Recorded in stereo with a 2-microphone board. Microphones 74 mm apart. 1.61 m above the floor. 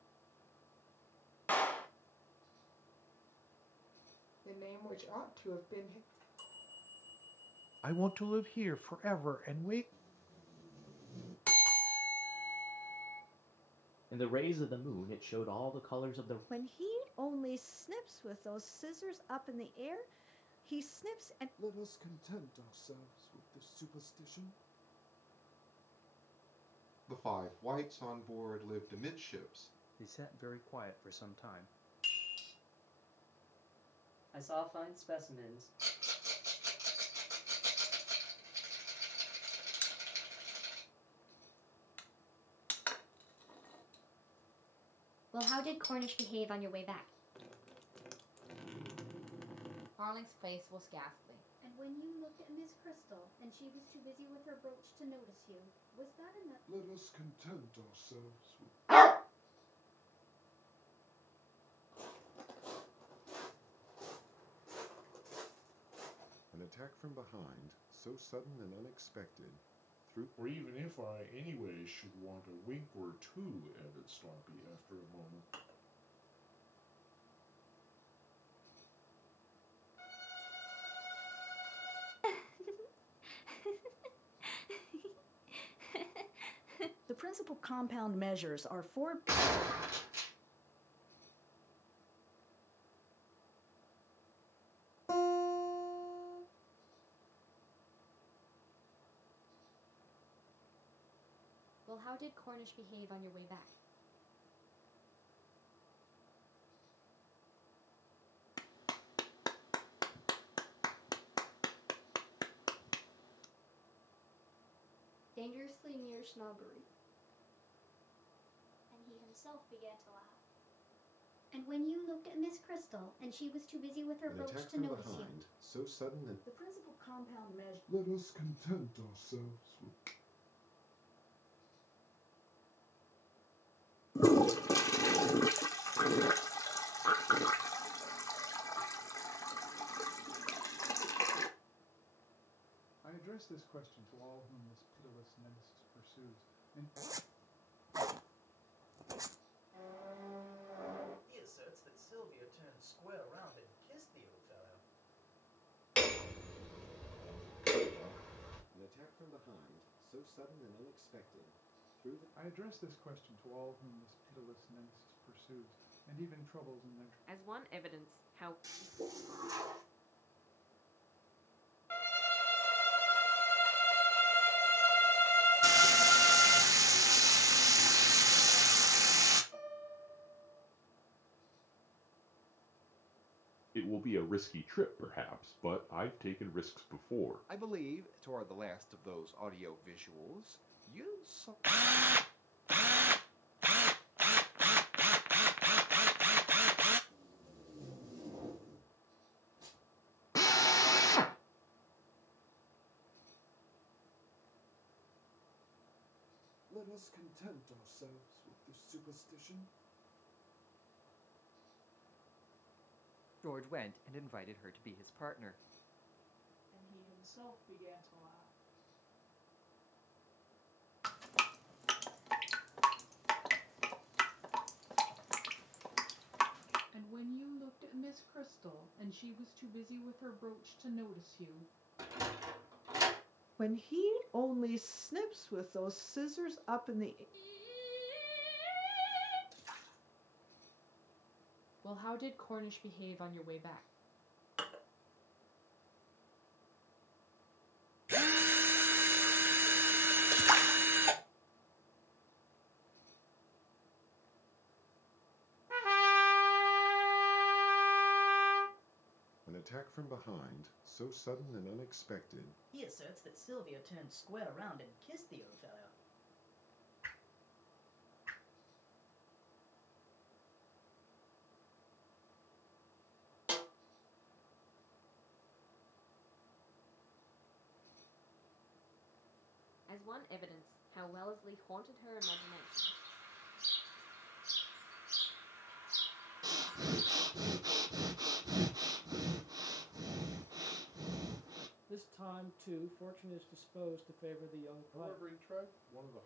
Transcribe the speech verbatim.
The name which ought to have been... I want to live here forever and wait... In the rays of the moon, it showed all the colors of the... When he only snips with those scissors up in the air, he snips and... Let us content ourselves with this superstition. The five whites on board lived amidships. They sat very quiet for some time. I saw fine specimens. Well, how did Cornish behave on your way back? Harling's face was ghastly. And when you looked at Miss Crystal, and she was too busy with her brooch to notice you, was that enough? Let us content ourselves with... An attack from behind, so sudden and unexpected, through... Or even if I anyway should want a wink or two, added Sloppy after a moment. The principal compound measures are four... Well, how did Cornish behave on your way back? Dangerously near snobbery. And he himself began to laugh. And when you looked at Miss Crystal, and she was too busy with her brooch to notice behind, you. So sudden that... The principal compound measure... Let us content ourselves with... I address this question to all whom this pitiless menace pursues, and... He asserts that Sylvia turned square around and kissed the old fellow. An attack from behind, so sudden and unexpected, through the... I address this question to all whom this pitiless menace pursues, and even troubles in their... As one evidence, how... It will be a risky trip, perhaps, but I've taken risks before. I believe, toward the last of those audio visuals, you saw... Let us content ourselves with this superstition. George went and invited her to be his partner. And he himself began to laugh. And when you looked at Miss Crystal, and she was too busy with her brooch to notice you. When he only snips with those scissors up in the... Well, how did Cornish behave on your way back? An attack from behind, so sudden and unexpected. He asserts that Sylvia turned square around and kissed the old fellow. As one evidence, how Wellesley haunted her imagination. This time, too, fortune is disposed to favor the young pilot. However, he tried one of the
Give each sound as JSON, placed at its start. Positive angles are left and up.
{"t": 1.5, "sound": "a clap", "side_deg": 25, "distance_m": 1.0}
{"t": 4.5, "sound": "a woman speaking", "side_deg": 75, "distance_m": 1.7}
{"t": 6.1, "sound": "a chime", "side_deg": -40, "distance_m": 5.0}
{"t": 7.8, "sound": "a man speaking", "side_deg": 20, "distance_m": 0.6}
{"t": 9.9, "sound": "tape being pulled", "side_deg": -45, "distance_m": 1.5}
{"t": 11.5, "sound": "a bell", "side_deg": 20, "distance_m": 2.5}
{"t": 14.1, "sound": "a man speaking", "side_deg": 80, "distance_m": 0.9}
{"t": 16.5, "sound": "a woman speaking", "side_deg": -5, "distance_m": 0.5}
{"t": 21.6, "sound": "a man speaking", "side_deg": 65, "distance_m": 1.0}
{"t": 27.1, "sound": "a man speaking", "side_deg": 5, "distance_m": 2.0}
{"t": 30.0, "sound": "a man speaking", "side_deg": 55, "distance_m": 0.8}
{"t": 32.0, "sound": "a chime", "side_deg": 0, "distance_m": 4.0}
{"t": 34.3, "sound": "a man speaking", "side_deg": -10, "distance_m": 4.0}
{"t": 35.8, "sound": "a rattle", "side_deg": -45, "distance_m": 3.5}
{"t": 39.8, "sound": "a pop", "side_deg": 25, "distance_m": 1.0}
{"t": 45.3, "sound": "a woman speaking", "side_deg": -15, "distance_m": 1.9}
{"t": 47.4, "sound": "dripping", "side_deg": 10, "distance_m": 0.8}
{"t": 50.0, "sound": "a woman speaking", "side_deg": -80, "distance_m": 1.7}
{"t": 51.6, "sound": "a woman speaking", "side_deg": -45, "distance_m": 3.5}
{"t": 56.7, "sound": "a man speaking", "side_deg": -25, "distance_m": 3.5}
{"t": 58.9, "sound": "a dog barking", "side_deg": 0, "distance_m": 1.2}
{"t": 61.9, "sound": "footsteps", "side_deg": 25, "distance_m": 1.8}
{"t": 66.5, "sound": "a man speaking", "side_deg": -45, "distance_m": 0.8}
{"t": 70.4, "sound": "a man speaking", "side_deg": -15, "distance_m": 2.5}
{"t": 75.5, "sound": "dishes clattering", "side_deg": -40, "distance_m": 1.8}
{"t": 80.0, "sound": "a violin", "side_deg": 45, "distance_m": 1.0}
{"t": 82.2, "sound": "a giggle", "side_deg": 15, "distance_m": 0.5}
{"t": 87.1, "sound": "a woman speaking", "side_deg": -5, "distance_m": 0.8}
{"t": 89.3, "sound": "a gunshot", "side_deg": -40, "distance_m": 3.0}
{"t": 95.1, "sound": "a guitar", "side_deg": 45, "distance_m": 2.5}
{"t": 101.9, "sound": "a woman speaking", "side_deg": -60, "distance_m": 1.0}
{"t": 108.6, "sound": "a clap", "side_deg": 65, "distance_m": 0.6}
{"t": 115.4, "sound": "a woman speaking", "side_deg": -5, "distance_m": 3.0}
{"t": 118.9, "sound": "a woman speaking", "side_deg": -5, "distance_m": 3.0}
{"t": 121.5, "sound": "a woman speaking", "side_deg": -5, "distance_m": 3.0}
{"t": 124.3, "sound": "a man speaking", "side_deg": -60, "distance_m": 2.0}
{"t": 126.5, "sound": "a woman speaking", "side_deg": 45, "distance_m": 1.7}
{"t": 127.9, "sound": "a man speaking", "side_deg": 65, "distance_m": 2.0}
{"t": 130.1, "sound": "a finger snap", "side_deg": 35, "distance_m": 1.6}
{"t": 134.2, "sound": "a toilet flushing", "side_deg": 45, "distance_m": 0.8}
{"t": 140.5, "sound": "a finger snap", "side_deg": 10, "distance_m": 0.7}
{"t": 143.0, "sound": "a man speaking", "side_deg": 60, "distance_m": 1.7}
{"t": 147.0, "sound": "a zipper", "side_deg": -55, "distance_m": 0.5}
{"t": 149.7, "sound": "a squeak", "side_deg": -45, "distance_m": 3.5}
{"t": 151.3, "sound": "a man speaking", "side_deg": -40, "distance_m": 5.0}
{"t": 156.0, "sound": "hammering", "side_deg": 10, "distance_m": 3.0}
{"t": 158.7, "sound": "a man speaking", "side_deg": -60, "distance_m": 2.0}
{"t": 162.4, "sound": "a man speaking", "side_deg": -30, "distance_m": 1.8}
{"t": 167.3, "sound": "a woman speaking", "side_deg": -15, "distance_m": 0.9}
{"t": 168.6, "sound": "a toilet flushing", "side_deg": -55, "distance_m": 1.2}
{"t": 171.9, "sound": "a violin", "side_deg": 30, "distance_m": 0.6}
{"t": 175.6, "sound": "frying", "side_deg": -50, "distance_m": 0.8}
{"t": 179.5, "sound": "a piano", "side_deg": -20, "distance_m": 2.5}
{"t": 183.8, "sound": "a man speaking", "side_deg": 40, "distance_m": 0.7}
{"t": 187.5, "sound": "a man speaking", "side_deg": -15, "distance_m": 0.8}
{"t": 191.6, "sound": "a drill", "side_deg": -30, "distance_m": 0.6}
{"t": 197.1, "sound": "tape being pulled", "side_deg": -65, "distance_m": 3.0}
{"t": 200.3, "sound": "a drill", "side_deg": 50, "distance_m": 0.7}
{"t": 206.7, "sound": "a man speaking", "side_deg": -45, "distance_m": 3.5}
{"t": 213.4, "sound": "a woman speaking", "side_deg": 25, "distance_m": 0.6}
{"t": 216.7, "sound": "a woman speaking", "side_deg": -45, "distance_m": 5.0}
{"t": 221.0, "sound": "dripping", "side_deg": 0, "distance_m": 1.0}
{"t": 226.9, "sound": "a woman speaking", "side_deg": -75, "distance_m": 2.0}
{"t": 232.0, "sound": "a sliding door", "side_deg": -55, "distance_m": 1.7}
{"t": 233.6, "sound": "a woman speaking", "side_deg": -10, "distance_m": 0.8}
{"t": 237.3, "sound": "singing", "side_deg": 45, "distance_m": 1.3}
{"t": 239.5, "sound": "a splash", "side_deg": -50, "distance_m": 2.5}
{"t": 241.8, "sound": "a woman speaking", "side_deg": 70, "distance_m": 1.2}
{"t": 244.6, "sound": "dishes clattering", "side_deg": -15, "distance_m": 1.9}
{"t": 248.1, "sound": "a drill", "side_deg": -30, "distance_m": 0.6}
{"t": 250.3, "sound": "a splash", "side_deg": -40, "distance_m": 1.2}
{"t": 255.7, "sound": "a trumpet", "side_deg": -35, "distance_m": 1.6}
{"t": 259.5, "sound": "a man speaking", "side_deg": 45, "distance_m": 1.1}
{"t": 262.7, "sound": "a man speaking", "side_deg": -5, "distance_m": 2.5}
{"t": 267.0, "sound": "a whoosh", "side_deg": -35, "distance_m": 3.5}
{"t": 273.5, "sound": "a snare drum", "side_deg": -25, "distance_m": 3.5}
{"t": 279.9, "sound": "a woman speaking", "side_deg": 70, "distance_m": 1.1}
{"t": 282.2, "sound": "a bird", "side_deg": -40, "distance_m": 3.0}
{"t": 286.4, "sound": "breathing", "side_deg": -60, "distance_m": 0.8}
{"t": 291.9, "sound": "a man speaking", "side_deg": -30, "distance_m": 1.0}
{"t": 294.9, "sound": "a man speaking", "side_deg": -20, "distance_m": 2.5}